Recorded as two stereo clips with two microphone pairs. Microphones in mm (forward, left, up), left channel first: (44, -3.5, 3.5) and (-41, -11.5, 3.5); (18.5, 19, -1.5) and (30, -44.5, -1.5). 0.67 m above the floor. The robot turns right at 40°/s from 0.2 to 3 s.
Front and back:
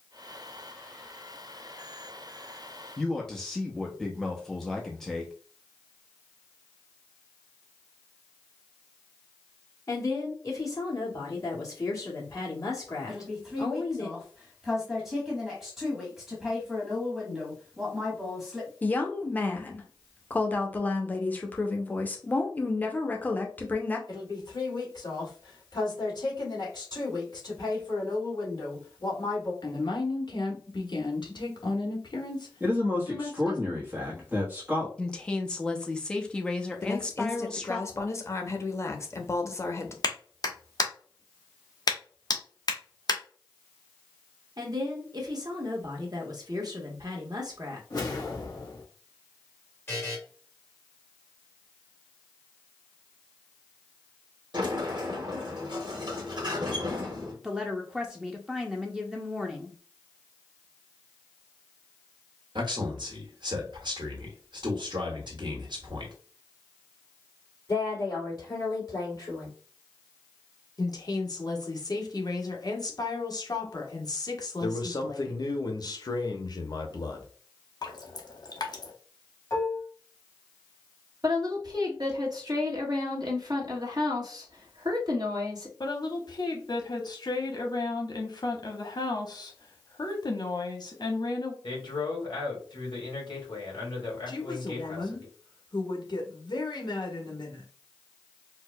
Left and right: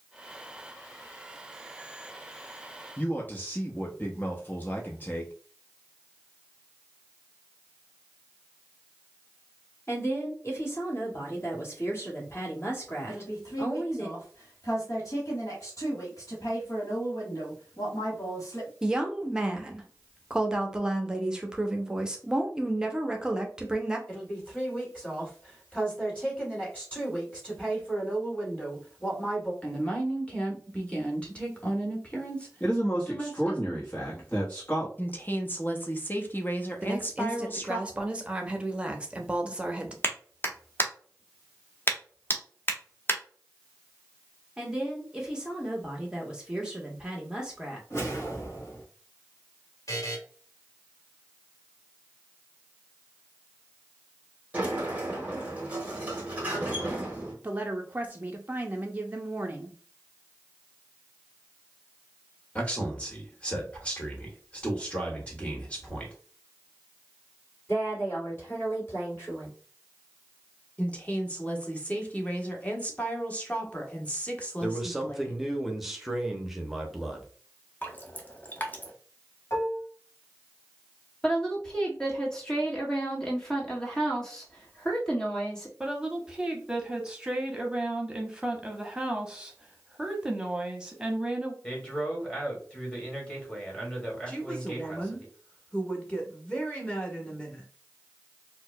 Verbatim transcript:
You ought to see what big mouthfuls I can take. And then, if he saw nobody that was fiercer than Paddy Muskrat, it'll be three weeks then... off, because they're taking the next two weeks to pay for an old window, what my boss slipped... Young man, called out the landlady's reproving voice, won't you never recollect to bring that... It'll be three weeks off, because they're taking the next two weeks to pay for an old window, what my book... And the mining camp began to take on an appearance... It is a most extraordinary fact that Scott... contains Leslie's safety razor the and next spiral instant, the grasp on his arm had relaxed, and Balthazar had... And then, if he saw nobody that was fiercer than Paddy Muskrat... The letter requested me to find them and give them warning. Excellency, said Pastorini, still striving to gain his point. There they are eternally playing truant. Contains Leslie's safety razor and spiral stropper and six Leslie There was something blade. new and strange in my blood. But a little pig that had strayed around in front of the house heard the noise. But a little pig that had strayed around in front of the house heard the noise and ran away. They drove out through the inner gateway and under the She was a woman who would get very mad in a minute.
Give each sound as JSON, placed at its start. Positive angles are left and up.
{"t": 3.0, "sound": "a man speaking", "azimuth_deg": 85, "distance_m": 0.6}
{"t": 9.9, "sound": "a woman speaking", "azimuth_deg": 55, "distance_m": 1.7}
{"t": 13.1, "sound": "a woman speaking", "azimuth_deg": 100, "distance_m": 1.4}
{"t": 18.8, "sound": "a woman speaking", "azimuth_deg": -25, "distance_m": 0.7}
{"t": 24.1, "sound": "a woman speaking", "azimuth_deg": 30, "distance_m": 2.5}
{"t": 29.6, "sound": "a woman speaking", "azimuth_deg": 30, "distance_m": 1.2}
{"t": 32.6, "sound": "a man speaking", "azimuth_deg": 140, "distance_m": 1.1}
{"t": 35.0, "sound": "a woman speaking", "azimuth_deg": 75, "distance_m": 0.6}
{"t": 36.8, "sound": "a woman speaking", "azimuth_deg": -20, "distance_m": 0.7}
{"t": 40.0, "sound": "a clap", "azimuth_deg": 45, "distance_m": 1.0}
{"t": 44.6, "sound": "a woman speaking", "azimuth_deg": -155, "distance_m": 1.2}
{"t": 47.9, "sound": "a whoosh", "azimuth_deg": 50, "distance_m": 1.9}
{"t": 49.9, "sound": "a buzzer", "azimuth_deg": 70, "distance_m": 1.6}
{"t": 54.5, "sound": "a sliding door", "azimuth_deg": -145, "distance_m": 1.1}
{"t": 57.4, "sound": "a woman speaking", "azimuth_deg": -100, "distance_m": 0.6}
{"t": 62.5, "sound": "a man speaking", "azimuth_deg": 170, "distance_m": 1.5}
{"t": 67.7, "sound": "a woman speaking", "azimuth_deg": 50, "distance_m": 2.5}
{"t": 70.8, "sound": "a woman speaking", "azimuth_deg": 35, "distance_m": 1.1}
{"t": 74.6, "sound": "a man speaking", "azimuth_deg": 5, "distance_m": 0.9}
{"t": 77.8, "sound": "dripping", "azimuth_deg": 35, "distance_m": 0.7}
{"t": 79.5, "sound": "dishes clattering", "azimuth_deg": 55, "distance_m": 2.5}
{"t": 81.2, "sound": "a woman speaking", "azimuth_deg": 180, "distance_m": 1.4}
{"t": 85.8, "sound": "a woman speaking", "azimuth_deg": -5, "distance_m": 1.0}
{"t": 91.6, "sound": "a man speaking", "azimuth_deg": 25, "distance_m": 1.8}
{"t": 94.3, "sound": "a woman speaking", "azimuth_deg": 25, "distance_m": 1.2}